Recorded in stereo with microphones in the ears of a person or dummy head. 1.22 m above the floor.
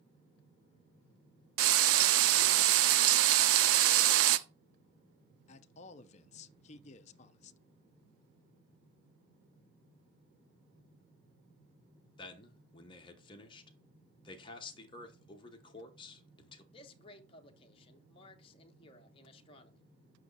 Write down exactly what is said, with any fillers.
At all events, he is honest. Then, when they had finished, they cast the earth over the corpse until... This great publication marks an era in astronomy.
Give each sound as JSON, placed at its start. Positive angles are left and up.
{"t": 1.6, "sound": "frying", "side_deg": -80, "distance_m": 0.5}
{"t": 5.5, "sound": "a man speaking", "side_deg": 40, "distance_m": 0.5}
{"t": 12.2, "sound": "a man speaking", "side_deg": 30, "distance_m": 1.1}
{"t": 16.7, "sound": "a man speaking", "side_deg": 35, "distance_m": 1.1}